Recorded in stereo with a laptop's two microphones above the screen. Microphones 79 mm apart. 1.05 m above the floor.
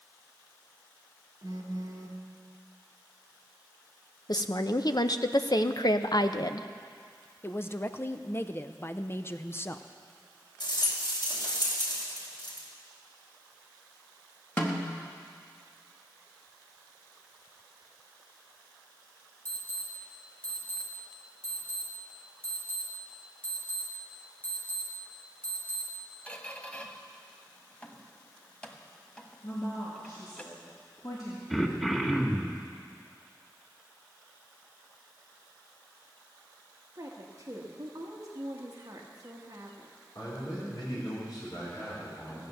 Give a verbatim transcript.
This morning, he lunched at the same crib I did. It was directly negative by the Major himself. Mama, she said, pointing. Frederick, too, he always wore his heart so proudly. I admit many notes that I have upon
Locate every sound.
1.4 s a phone buzzing: 50° right (ahead or behind), 1.3 m
4.3 s a woman speaking: 55° left (ahead or behind), 0.5 m
7.4 s a woman speaking: 30° left (ahead or behind), 0.5 m
10.6 s a rattle: 85° left, 3 m
14.6 s a snare drum: 25° left (ahead or behind), 1.1 m
19.4 s an alarm: 25° left (ahead or behind), 2 m
26.3 s a squeak: 15° left (ahead or behind), 1.2 m
29.4 s a woman speaking: 50° left (ahead or behind), 2.0 m
31.5 s throat clearing: 5° left (ahead or behind), 2.0 m
37.0 s a woman speaking: 45° right (ahead or behind), 1.2 m
40.1 s a man speaking: 45° left (ahead or behind), 4 m